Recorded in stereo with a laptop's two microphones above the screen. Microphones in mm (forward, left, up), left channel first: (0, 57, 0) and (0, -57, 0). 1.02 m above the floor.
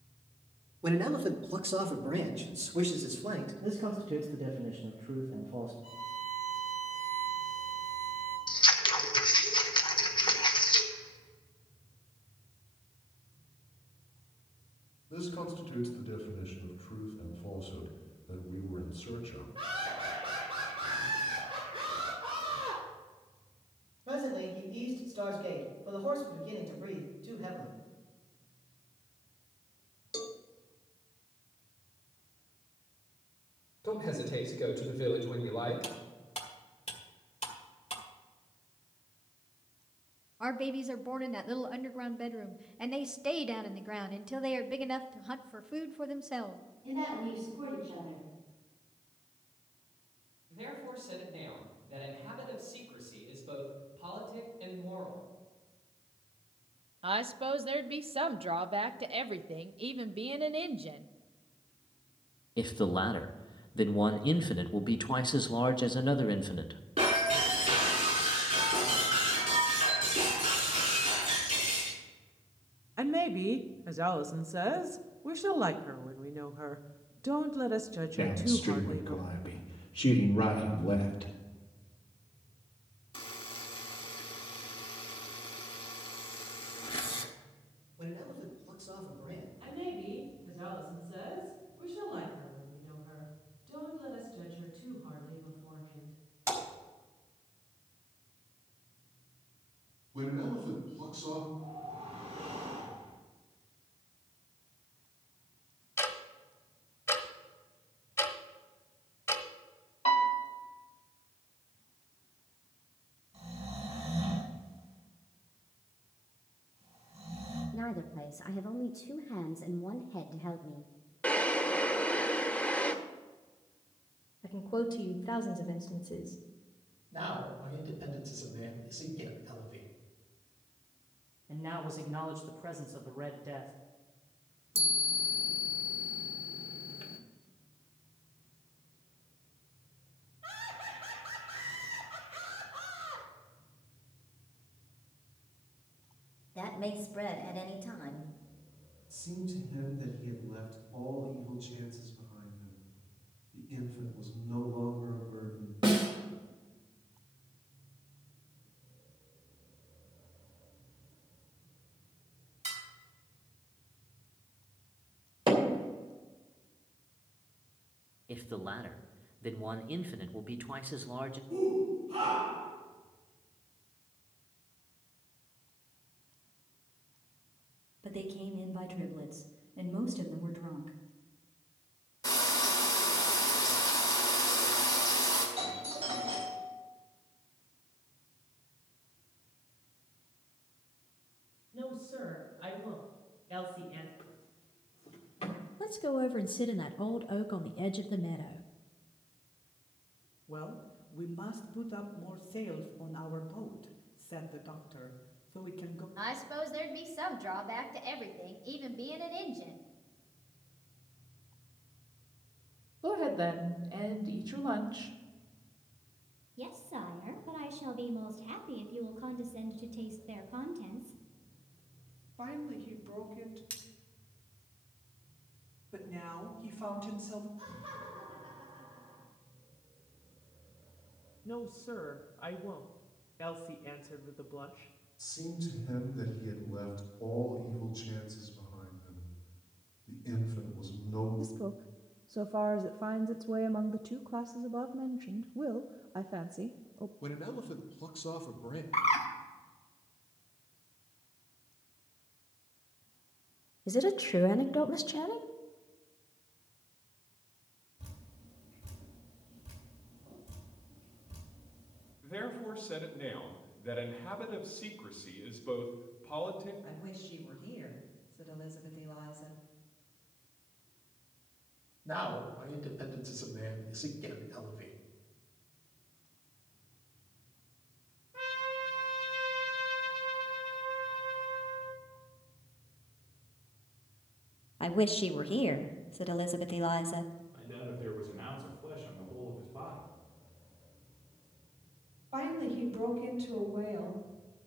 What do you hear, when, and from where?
0.8 s a man speaking: 40° right (ahead or behind), 1.4 m; by 3.5 s 85° right, 2.5 m
3.6 s a man speaking: 75° right (ahead or behind), 1.2 m
5.8 s a violin: 85° right, 4 m
8.5 s scissors: 45° left (ahead or behind), 0.8 m
15.1 s a man speaking: 80° left, 2.5 m
19.6 s laughter: 55° right (ahead or behind), 3 m
24.1 s a man speaking: 85° right, 4 m
30.1 s a cowbell: 35° left (ahead or behind), 0.7 m
33.8 s a man speaking: 30° left (ahead or behind), 3.5 m
35.8 s cutlery clinking: 75° left (ahead or behind), 1.9 m
40.4 s a woman speaking: 5° right (ahead or behind), 0.9 m
46.8 s a woman speaking: 80° right, 6 m
50.5 s a man speaking: 80° right, 6 m
57.0 s a woman speaking: 55° right (ahead or behind), 0.5 m
62.6 s a man speaking: 40° left (ahead or behind), 0.8 m
67.0 s breaking glass: 80° right, 5 m
73.0 s a woman speaking: 25° right (ahead or behind), 0.8 m
78.2 s a man speaking: 75° left (ahead or behind), 1.9 m
83.1 s a buzzer: 50° left (ahead or behind), 1.1 m
88.0 s a man speaking: 85° right, 4.5 m
89.6 s a woman speaking: 65° right (ahead or behind), 4 m
96.5 s a splash: 25° right (ahead or behind), 1.6 m
100.1 s a man speaking: 80° right, 6 m
101.5 s a whoosh: 70° right (ahead or behind), 5 m
106.0 s ticking: 25° left (ahead or behind), 1.3 m
110.0 s a piano: 70° left (ahead or behind), 2 m
113.3 s snoring: 80° right, 4.5 m
117.7 s a woman speaking: 30° left (ahead or behind), 0.6 m
121.2 s a drawer: 15° left (ahead or behind), 1.1 m
124.4 s a woman speaking: 40° left (ahead or behind), 1.3 m
127.1 s a man speaking: 80° right, 5.5 m
131.5 s a man speaking: 25° right (ahead or behind), 1.0 m
134.8 s a chime: 60° right (ahead or behind), 1.2 m
140.4 s laughter: 65° right (ahead or behind), 4.5 m
146.6 s a woman speaking: 15° left (ahead or behind), 1.4 m
149.1 s a man speaking: 80° right, 6 m
155.8 s a snare drum: 45° right (ahead or behind), 2.0 m
162.6 s dishes clattering: 85° right, 3.5 m
165.5 s hammering: 50° right (ahead or behind), 2.5 m
168.3 s a man speaking: 15° right (ahead or behind), 1.1 m
171.5 s a shout: 85° right, 6 m
178.0 s a woman speaking: 70° right (ahead or behind), 1.9 m
182.2 s frying: 35° left (ahead or behind), 2 m
185.6 s a doorbell: 70° right (ahead or behind), 5 m
191.7 s a woman speaking: 70° right (ahead or behind), 3 m
194.2 s a drawer: 75° left (ahead or behind), 1.7 m
195.8 s a woman speaking: 50° left (ahead or behind), 0.5 m
200.5 s a man speaking: 50° left (ahead or behind), 1.4 m
206.2 s a woman speaking: 30° right (ahead or behind), 1.0 m
213.0 s a woman speaking: 40° right (ahead or behind), 1.5 m
216.6 s a woman speaking: 80° right, 1.0 m
222.4 s a woman speaking: 65° right (ahead or behind), 1.7 m
223.7 s cutlery clinking: 15° left (ahead or behind), 1.2 m
225.9 s a woman speaking: 20° right (ahead or behind), 2.5 m
227.6 s laughter: 80° right, 6 m
231.4 s a woman speaking: 30° left (ahead or behind), 0.8 m
235.2 s a man speaking: 35° left (ahead or behind), 3.5 m
241.4 s a woman speaking: 35° right (ahead or behind), 0.5 m
247.2 s a man speaking: 55° left (ahead or behind), 1.1 m
248.9 s a bird: 75° left (ahead or behind), 1.1 m
253.9 s a woman speaking: 30° left (ahead or behind), 0.5 m
258.0 s dripping: 85° right, 4 m
262.2 s a man speaking: 10° left (ahead or behind), 1.3 m
266.8 s a woman speaking: 20° left (ahead or behind), 2 m
272.1 s a man speaking: 25° right (ahead or behind), 2.5 m
278.3 s a trumpet: 75° right (ahead or behind), 4 m
284.8 s a woman speaking: 60° left (ahead or behind), 0.6 m
287.5 s a man speaking: 45° right (ahead or behind), 3 m
292.3 s a woman speaking: 70° right (ahead or behind), 5 m